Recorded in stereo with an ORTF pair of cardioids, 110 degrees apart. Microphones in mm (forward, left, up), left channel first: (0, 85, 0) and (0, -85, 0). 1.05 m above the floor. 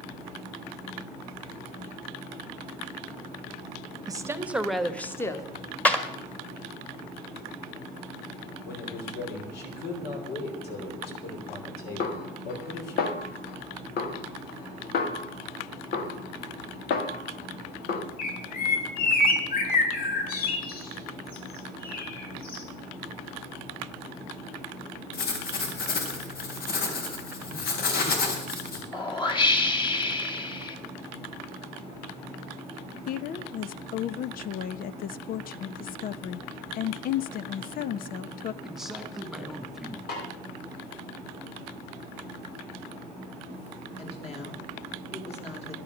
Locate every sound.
4.1 s a woman speaking: 25° right, 1.3 m; by 5.5 s 20° left, 1.6 m
5.8 s a clap: 10° left, 1.7 m
8.7 s a man speaking: 70° left, 4.5 m
12.0 s a snare drum: 65° left, 1.5 m
18.2 s a bird: 60° left, 3 m
25.1 s writing: 65° left, 3.5 m
28.9 s a whoosh: 30° left, 1.9 m
33.1 s a woman speaking: 60° left, 0.8 m
38.6 s a man speaking: straight ahead, 1.7 m
40.1 s a snare drum: 65° left, 9 m
44.0 s a woman speaking: 40° left, 3 m